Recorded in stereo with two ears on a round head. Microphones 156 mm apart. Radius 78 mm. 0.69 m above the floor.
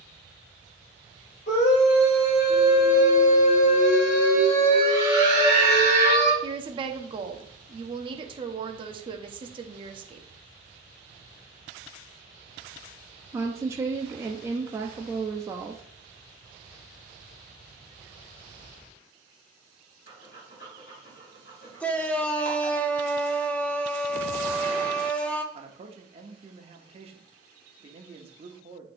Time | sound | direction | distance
1.5 | a scream | 45° left (ahead or behind) | 3.5 m
6.4 | a woman speaking | 30° right (ahead or behind) | 0.8 m
13.3 | a woman speaking | 15° right (ahead or behind) | 0.5 m
20.1 | breathing | 50° left (ahead or behind) | 3 m
21.8 | a shout | 10° left (ahead or behind) | 0.9 m
25.5 | a man speaking | 35° right (ahead or behind) | 1.0 m